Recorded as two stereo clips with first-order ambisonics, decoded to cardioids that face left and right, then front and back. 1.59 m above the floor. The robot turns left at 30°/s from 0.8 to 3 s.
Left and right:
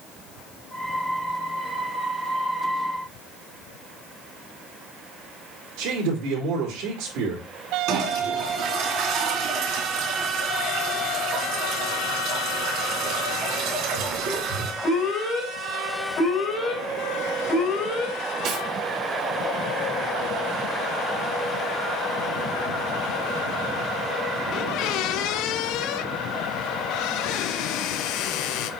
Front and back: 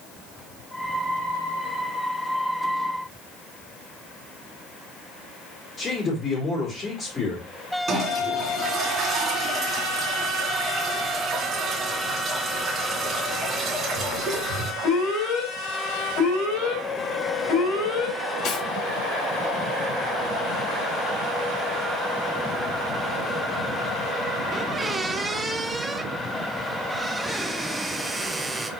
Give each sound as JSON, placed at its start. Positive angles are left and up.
{"t": 5.8, "sound": "a man speaking", "azimuth_deg": -70, "distance_m": 4.0}
{"t": 7.9, "sound": "a toilet flushing", "azimuth_deg": -115, "distance_m": 3.5}
{"t": 14.8, "sound": "an alarm", "azimuth_deg": 20, "distance_m": 5.5}
{"t": 18.4, "sound": "cutlery clinking", "azimuth_deg": -45, "distance_m": 1.7}
{"t": 24.5, "sound": "a squeak", "azimuth_deg": 100, "distance_m": 0.8}